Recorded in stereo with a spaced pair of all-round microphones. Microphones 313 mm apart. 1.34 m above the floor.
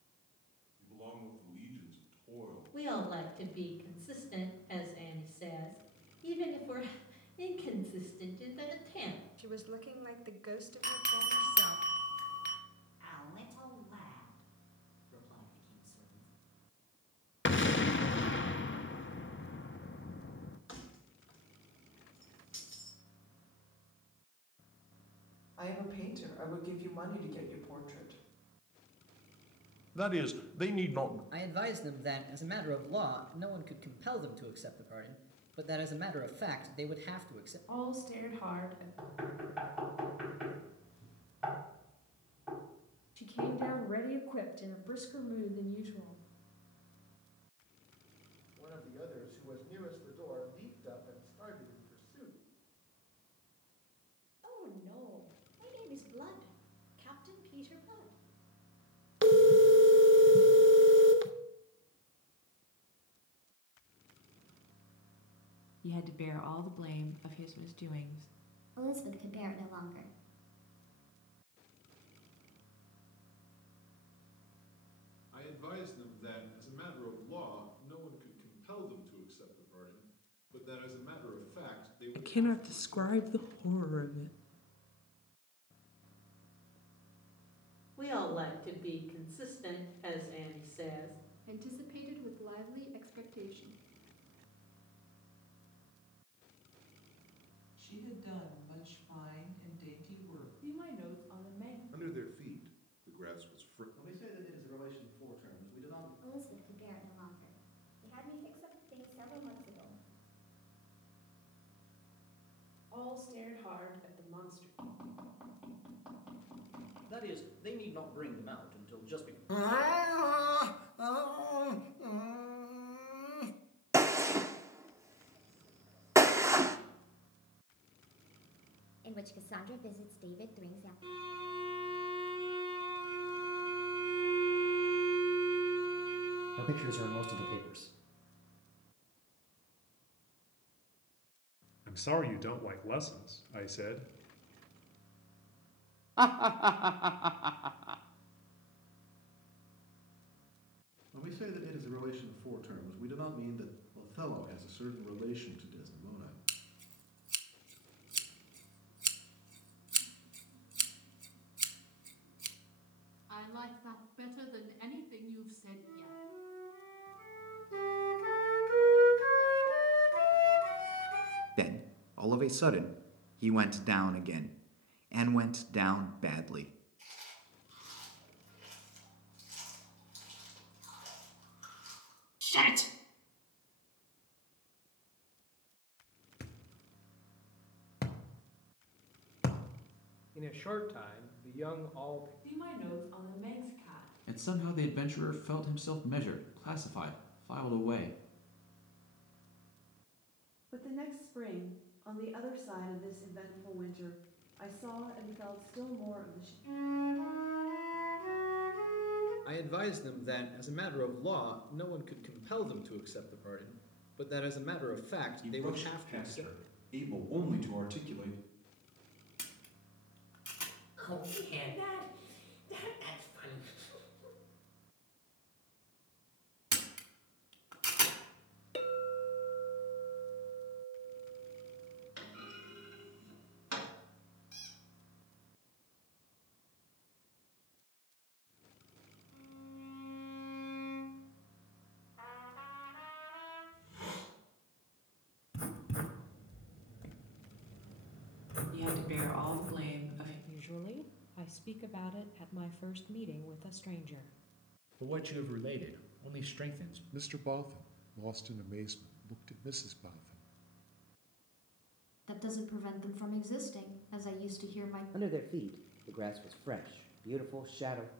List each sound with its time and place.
0.8 s a man speaking: 20° right (ahead or behind), 5 m; by 2.6 s 25° right (ahead or behind), 4 m
2.7 s a woman speaking: 25° left (ahead or behind), 3.5 m
9.4 s a woman speaking: 50° right (ahead or behind), 1.1 m
10.8 s a doorbell: 30° left (ahead or behind), 1.6 m
13.0 s a man speaking: 50° left (ahead or behind), 4.5 m
17.4 s an explosion: 40° left (ahead or behind), 0.5 m
20.7 s keys jangling: 40° left (ahead or behind), 1.3 m
25.6 s a woman speaking: 15° left (ahead or behind), 4 m
29.9 s a man speaking: centre (ahead or behind), 0.9 m
31.3 s a man speaking: 35° right (ahead or behind), 1.0 m
37.7 s a woman speaking: 80° left, 2 m
39.0 s knocking: centre (ahead or behind), 4.5 m
43.2 s a woman speaking: 75° left (ahead or behind), 2.0 m
48.6 s a man speaking: 5° left (ahead or behind), 4.5 m
54.4 s a woman speaking: 30° right (ahead or behind), 2.5 m
59.2 s a phone ringing: 40° right (ahead or behind), 0.6 m
65.8 s a woman speaking: 70° left (ahead or behind), 0.5 m
68.8 s a woman speaking: 80° right, 1.3 m
75.3 s a man speaking: 55° left (ahead or behind), 2.5 m
82.2 s a woman speaking: 60° left (ahead or behind), 0.6 m
88.0 s a woman speaking: 5° left (ahead or behind), 4 m
91.5 s a woman speaking: 60° right (ahead or behind), 1.8 m
97.8 s a woman speaking: 75° left (ahead or behind), 3.5 m
100.6 s a woman speaking: 10° right (ahead or behind), 2 m
101.9 s a man speaking: 35° right (ahead or behind), 1.4 m
104.0 s a man speaking: 60° left (ahead or behind), 3.5 m
106.2 s a woman speaking: 55° left (ahead or behind), 3 m
108.0 s a woman speaking: 20° right (ahead or behind), 3.5 m
112.9 s a woman speaking: 20° right (ahead or behind), 3.5 m
114.8 s tapping: 5° right (ahead or behind), 4 m
117.1 s a man speaking: 25° left (ahead or behind), 2 m
119.5 s crying: 55° left (ahead or behind), 0.5 m
123.9 s a gunshot: 10° right (ahead or behind), 0.6 m
129.0 s a woman speaking: 30° left (ahead or behind), 1.1 m
131.0 s a violin: 15° right (ahead or behind), 1.6 m
136.6 s a man speaking: 30° right (ahead or behind), 1.1 m
141.9 s a man speaking: 30° left (ahead or behind), 0.8 m
146.2 s laughter: 15° right (ahead or behind), 0.6 m
151.1 s a man speaking: 55° right (ahead or behind), 1.7 m
156.5 s scissors: 70° right (ahead or behind), 0.6 m
163.3 s a woman speaking: 60° right (ahead or behind), 1.7 m
165.8 s a flute: 40° left (ahead or behind), 4.5 m
167.7 s a flute: 50° left (ahead or behind), 2.0 m
171.6 s a man speaking: 60° right (ahead or behind), 0.6 m
177.0 s chewing: 25° right (ahead or behind), 3 m
182.4 s a shout: 65° right (ahead or behind), 1.1 m
186.4 s a thud: 30° left (ahead or behind), 0.8 m
190.3 s a man speaking: 5° left (ahead or behind), 1.3 m
192.4 s a woman speaking: 55° left (ahead or behind), 4.5 m
194.3 s a man speaking: 75° left (ahead or behind), 0.6 m
200.7 s a woman speaking: 5° right (ahead or behind), 1.9 m
206.6 s a flute: 75° left (ahead or behind), 3 m
209.4 s a man speaking: 35° left (ahead or behind), 1.0 m
215.4 s a man speaking: 25° right (ahead or behind), 3 m
219.4 s a camera shutter: 70° left (ahead or behind), 1.5 m
221.0 s laughter: 45° left (ahead or behind), 4.5 m
226.7 s a camera shutter: 70° right (ahead or behind), 1.6 m
228.8 s a clink: 20° left (ahead or behind), 0.7 m
232.2 s a clunk: 55° right (ahead or behind), 2.5 m
234.5 s a squeak: 75° left (ahead or behind), 3.5 m
239.3 s a violin: 60° left (ahead or behind), 2.0 m
242.2 s a trumpet: 15° left (ahead or behind), 4 m
243.7 s a hiss: 85° left, 4 m
245.5 s writing: 40° left (ahead or behind), 1.2 m
248.7 s a woman speaking: 75° right (ahead or behind), 2.5 m
250.5 s a woman speaking: 20° left (ahead or behind), 1.0 m
255.0 s a man speaking: 40° right (ahead or behind), 0.9 m
257.1 s a man speaking: 30° right (ahead or behind), 0.6 m
262.3 s a woman speaking: 75° left (ahead or behind), 1.5 m
265.1 s a man speaking: 15° right (ahead or behind), 0.5 m